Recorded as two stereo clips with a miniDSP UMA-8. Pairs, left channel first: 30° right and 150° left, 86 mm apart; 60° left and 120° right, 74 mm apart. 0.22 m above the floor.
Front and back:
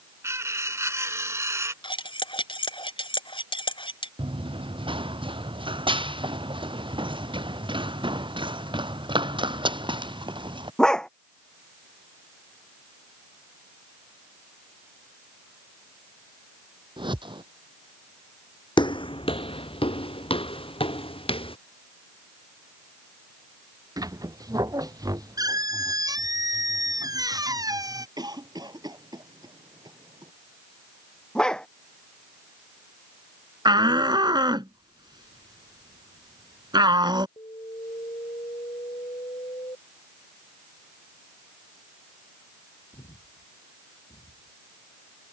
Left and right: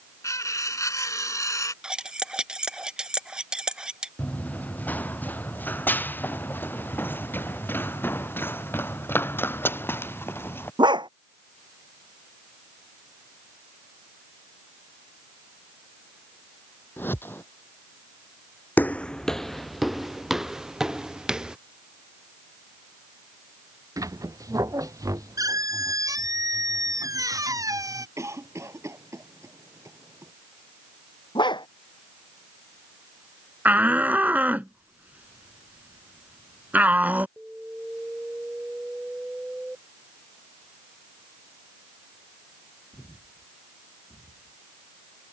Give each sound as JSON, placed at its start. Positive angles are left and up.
{"t": 0.2, "sound": "cutlery clinking", "azimuth_deg": 95}
{"t": 1.8, "sound": "cutlery clinking", "azimuth_deg": -40}
{"t": 4.2, "sound": "running footsteps", "azimuth_deg": 130}
{"t": 10.8, "sound": "a dog barking", "azimuth_deg": -115}
{"t": 17.0, "sound": "a whoosh", "azimuth_deg": 120}
{"t": 18.8, "sound": "footsteps", "azimuth_deg": -5}
{"t": 24.0, "sound": "a squeak", "azimuth_deg": -165}
{"t": 28.2, "sound": "a cough", "azimuth_deg": -170}
{"t": 31.4, "sound": "a dog barking", "azimuth_deg": 50}
{"t": 33.6, "sound": "a shout", "azimuth_deg": 175}
{"t": 37.4, "sound": "an alarm", "azimuth_deg": -45}
{"t": 42.9, "sound": "breathing", "azimuth_deg": -25}